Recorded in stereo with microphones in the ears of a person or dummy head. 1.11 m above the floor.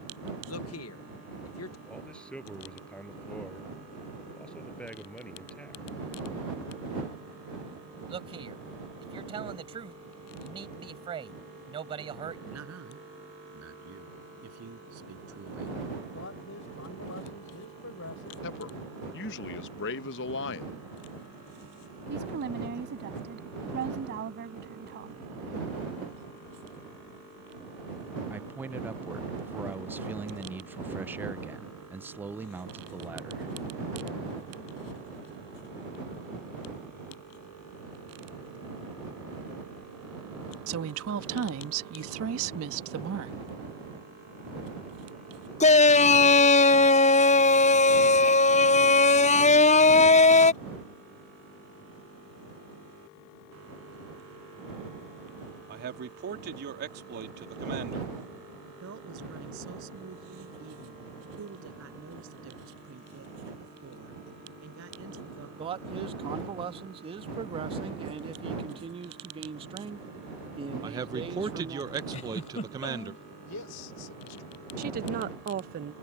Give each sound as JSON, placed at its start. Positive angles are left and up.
{"t": 0.5, "sound": "a man speaking", "side_deg": 70}
{"t": 1.9, "sound": "a man speaking", "side_deg": 5}
{"t": 8.1, "sound": "a man speaking", "side_deg": -30}
{"t": 12.5, "sound": "a man speaking", "side_deg": -80}
{"t": 16.1, "sound": "a man speaking", "side_deg": 65}
{"t": 18.4, "sound": "a man speaking", "side_deg": 60}
{"t": 22.1, "sound": "a woman speaking", "side_deg": -55}
{"t": 28.3, "sound": "a man speaking", "side_deg": -10}
{"t": 40.7, "sound": "a woman speaking", "side_deg": -75}
{"t": 45.6, "sound": "a shout", "side_deg": 30}
{"t": 55.7, "sound": "a man speaking", "side_deg": -50}
{"t": 58.7, "sound": "a woman speaking", "side_deg": -70}
{"t": 65.6, "sound": "a man speaking", "side_deg": -30}
{"t": 70.8, "sound": "a man speaking", "side_deg": -20}
{"t": 72.1, "sound": "a giggle", "side_deg": 30}
{"t": 73.5, "sound": "a man speaking", "side_deg": 85}
{"t": 74.8, "sound": "a woman speaking", "side_deg": -45}